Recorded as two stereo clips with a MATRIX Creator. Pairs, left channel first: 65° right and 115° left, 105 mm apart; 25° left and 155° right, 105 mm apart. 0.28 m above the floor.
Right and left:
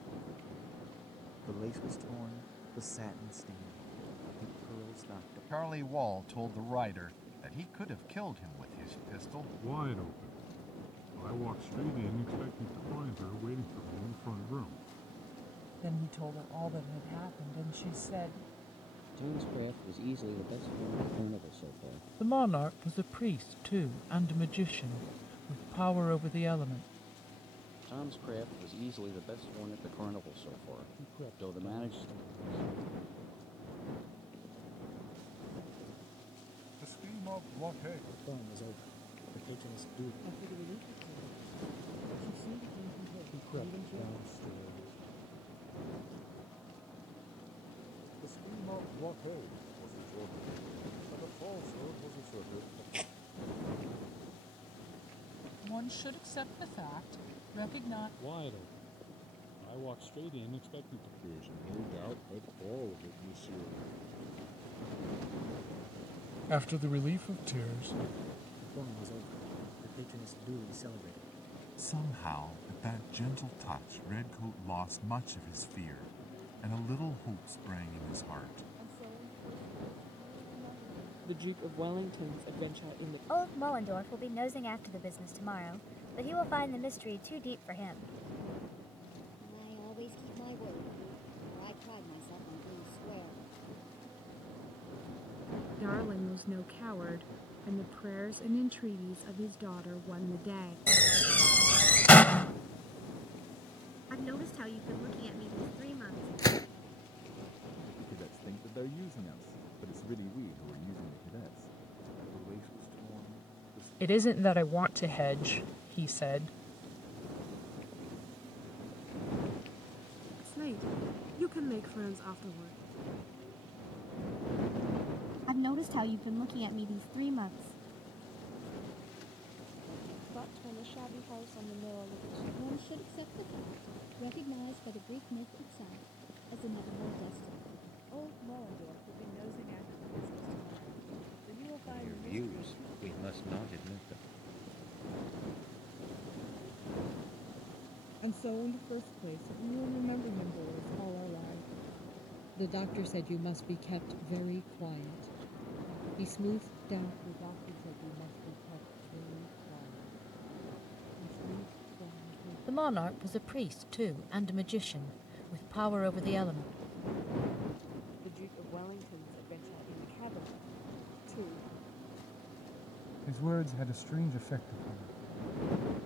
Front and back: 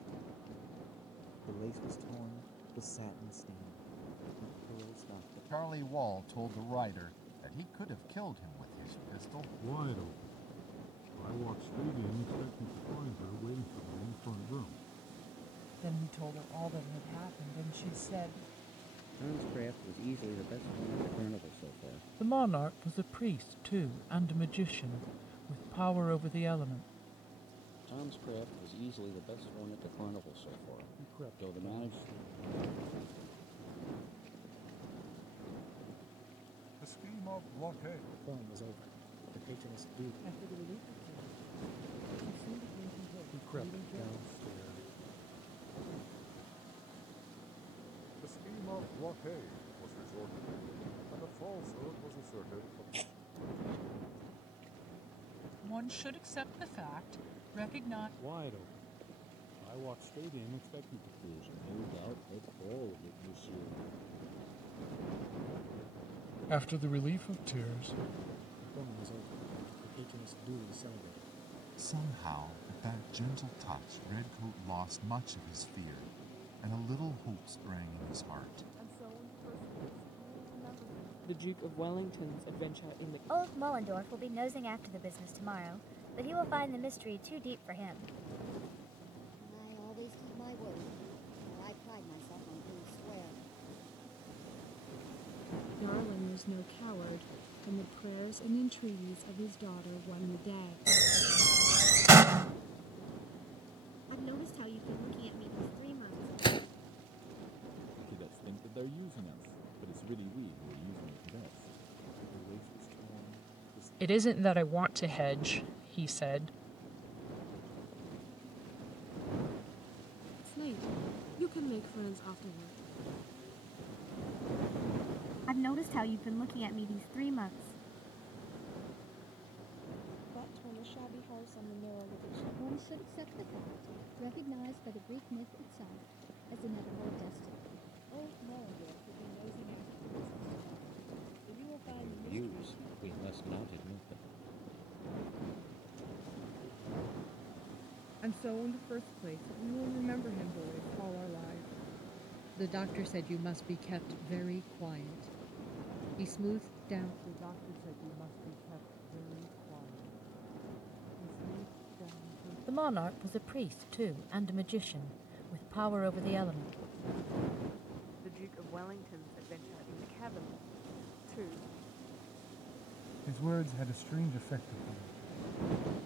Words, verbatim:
The lace was torn, the satin stained, the pearls knocked up. Charlie Wall told the writer that he could have killed him with his pistol. Wide open. I walked straight in, expecting to find her waiting for me in the front room. Then he told her all that had happened, and she said, Hans Kraft was easily the best one at the carnival so far. The monarch was a priest, too, and a magician, with power over the elements. Hans Kraft was easily the best one at the carnival so far. He crept though the managed. The scheme of blockade. The film was over. The patron is due. He crept downstairs. The scheme of blockade was reported, and a falsehood was asserted. One should accept the fact, recognize... Wide open. I walked straight in, expecting to cruise, and no doubt at all of it, monsieur. After the relief of tears... The film was over. The patron is duly celebrated. Somehow, at that gentle touch, Redcoat lost much of his fear, and a little hope sprang in his heart. The Duke of Wellington's adventure in the... Old Mullendorf will be nosing after the business tomorrow, but he will find the mystery too deep for him. I always keep my word, for I pride myself on being square. Darling was no coward, and the prayers and entreaties of his daughter won the day. I've noticed how you've been looking at me these three months. The cadets think that they're using us, but it's really we who are using the cadets. The race was torn. It isn't that I want to hedge, he said. It's late. You can make friends afterward. I've noticed how you've been looking at me these three months. But when a shabby house on the mirror one should accept the fact, recognized by the Greek myth itself, as inevitable destiny. Old Mullendorf will be nosing after the business tomorrow. But you will find the views. We must not admit them. And so, in the first place, we will remember him, boys, all our lives. The doctor said you must be kept very quiet. He smoothed down. The doctor said you must be kept very quiet. He smoothed down. The monarch was a priest, too, and a magician, with power over the elements. The Duke of Wellington's adventure in the cabinet, too. His words had a strange effect upon him.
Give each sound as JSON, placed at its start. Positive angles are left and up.
{"t": 1.5, "sound": "a man speaking", "azimuth_deg": 25}
{"t": 5.5, "sound": "a man speaking", "azimuth_deg": 30}
{"t": 9.6, "sound": "a man speaking", "azimuth_deg": 30}
{"t": 15.8, "sound": "a woman speaking", "azimuth_deg": 160}
{"t": 19.2, "sound": "a man speaking", "azimuth_deg": 95}
{"t": 22.2, "sound": "a woman speaking", "azimuth_deg": -20}
{"t": 27.9, "sound": "a man speaking", "azimuth_deg": 30}
{"t": 31.0, "sound": "a man speaking", "azimuth_deg": -90}
{"t": 36.8, "sound": "a man speaking", "azimuth_deg": 65}
{"t": 38.1, "sound": "a man speaking", "azimuth_deg": -110}
{"t": 40.2, "sound": "a man speaking", "azimuth_deg": 130}
{"t": 43.3, "sound": "a man speaking", "azimuth_deg": -50}
{"t": 48.2, "sound": "a man speaking", "azimuth_deg": -40}
{"t": 52.9, "sound": "tearing paper", "azimuth_deg": -165}
{"t": 55.6, "sound": "a woman speaking", "azimuth_deg": -75}
{"t": 58.2, "sound": "a man speaking", "azimuth_deg": -95}
{"t": 61.2, "sound": "a man speaking", "azimuth_deg": 20}
{"t": 66.5, "sound": "a man speaking", "azimuth_deg": 75}
{"t": 68.6, "sound": "a man speaking", "azimuth_deg": 175}
{"t": 71.8, "sound": "a man speaking", "azimuth_deg": -130}
{"t": 78.8, "sound": "a woman speaking", "azimuth_deg": 135}
{"t": 81.2, "sound": "a woman speaking", "azimuth_deg": 70}
{"t": 83.3, "sound": "a woman speaking", "azimuth_deg": -110}
{"t": 89.4, "sound": "a woman speaking", "azimuth_deg": -30}
{"t": 95.8, "sound": "a woman speaking", "azimuth_deg": 40}
{"t": 100.9, "sound": "a door slam", "azimuth_deg": -125}
{"t": 104.1, "sound": "a woman speaking", "azimuth_deg": 15}
{"t": 106.4, "sound": "a gunshot", "azimuth_deg": -15}
{"t": 108.0, "sound": "a man speaking", "azimuth_deg": -125}
{"t": 112.3, "sound": "a man speaking", "azimuth_deg": 35}
{"t": 114.0, "sound": "a woman speaking", "azimuth_deg": -75}
{"t": 120.4, "sound": "a woman speaking", "azimuth_deg": 45}
{"t": 125.5, "sound": "a woman speaking", "azimuth_deg": 90}
{"t": 130.3, "sound": "a woman speaking", "azimuth_deg": 20}
{"t": 132.5, "sound": "a woman speaking", "azimuth_deg": -105}
{"t": 138.1, "sound": "a woman speaking", "azimuth_deg": 0}
{"t": 141.8, "sound": "a man speaking", "azimuth_deg": 15}
{"t": 148.2, "sound": "a woman speaking", "azimuth_deg": -80}
{"t": 152.6, "sound": "a woman speaking", "azimuth_deg": -75}
{"t": 157.2, "sound": "a woman speaking", "azimuth_deg": -85}
{"t": 162.7, "sound": "a woman speaking", "azimuth_deg": -155}
{"t": 168.2, "sound": "a woman speaking", "azimuth_deg": -80}
{"t": 173.3, "sound": "a man speaking", "azimuth_deg": -30}